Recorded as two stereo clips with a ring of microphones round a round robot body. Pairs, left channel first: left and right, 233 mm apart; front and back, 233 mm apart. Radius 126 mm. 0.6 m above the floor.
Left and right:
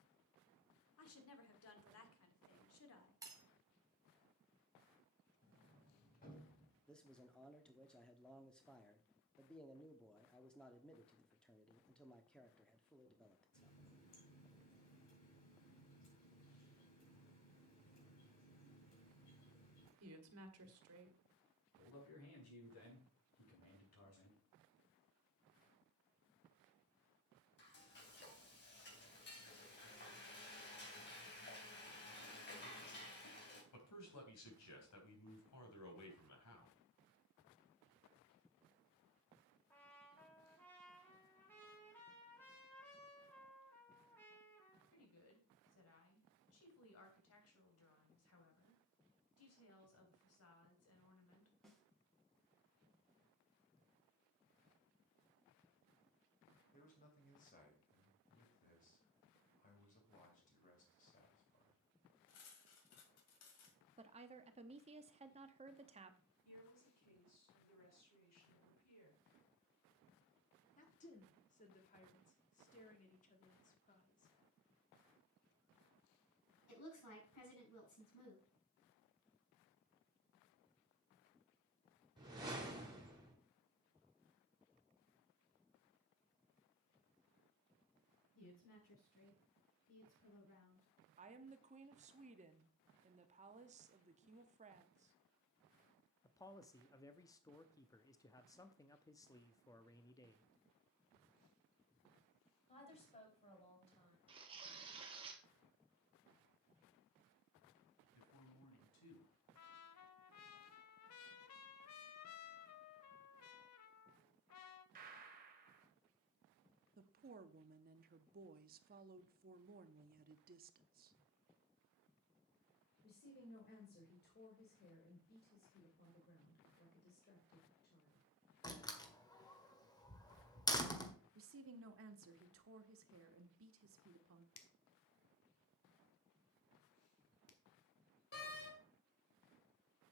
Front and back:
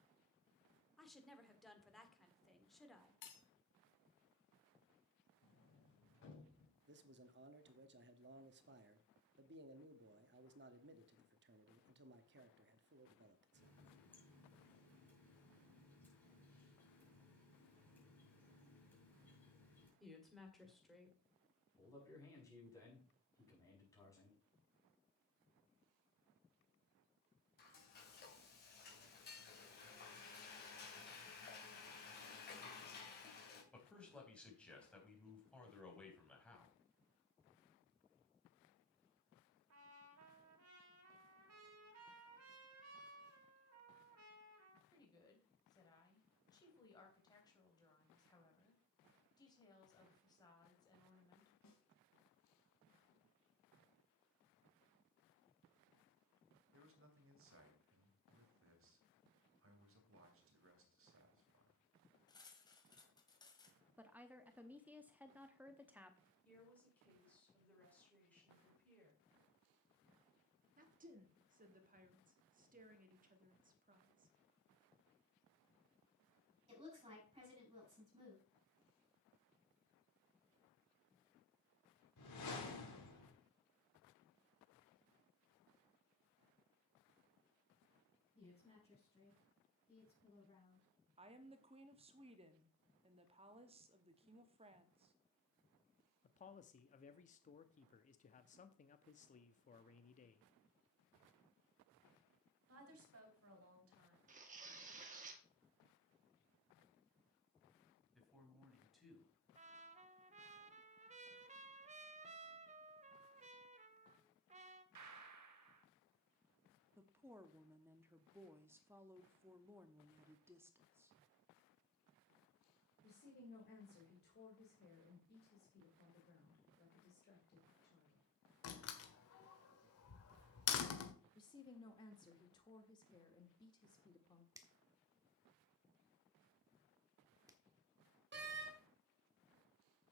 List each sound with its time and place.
1.0 s a woman speaking: 90° left, 1.9 m
3.2 s breaking glass: 15° right, 3 m
5.4 s a sliding door: 35° left, 3.5 m
6.9 s a man speaking: 175° left, 1.0 m
13.5 s a running tap: 80° left, 6 m
20.0 s a woman speaking: 90° right, 1.5 m
21.8 s a man speaking: 75° left, 6 m
27.6 s frying: 45° left, 4 m
33.7 s a man speaking: 85° left, 3.5 m
39.7 s a trumpet: 175° left, 2.5 m
44.9 s a woman speaking: 75° left, 3 m
51.6 s a snare drum: straight ahead, 3.5 m
56.7 s a man speaking: 150° left, 2.5 m
62.3 s cutlery clinking: 75° left, 1.9 m
64.0 s a woman speaking: 105° right, 0.9 m
66.5 s a woman speaking: 85° left, 6 m
70.8 s a woman speaking: 140° left, 1.5 m
76.7 s a woman speaking: 110° left, 6 m
82.2 s a whoosh: 15° right, 3 m
88.3 s a woman speaking: 65° left, 5 m
91.2 s a woman speaking: 130° right, 0.8 m
96.2 s a man speaking: 25° left, 0.7 m
102.7 s a woman speaking: 155° left, 2.5 m
104.3 s tearing paper: 145° right, 1.3 m
108.1 s a man speaking: 90° left, 3.5 m
109.5 s a trumpet: 120° left, 0.8 m
115.0 s a gunshot: 150° right, 1.1 m
117.0 s a woman speaking: 105° right, 0.6 m
123.0 s a woman speaking: 45° left, 2.5 m
128.6 s a door slam: 15° left, 1.6 m
131.3 s a woman speaking: 70° right, 1.2 m
134.6 s a finger snap: 105° left, 1.3 m
138.3 s a door slam: 140° left, 2 m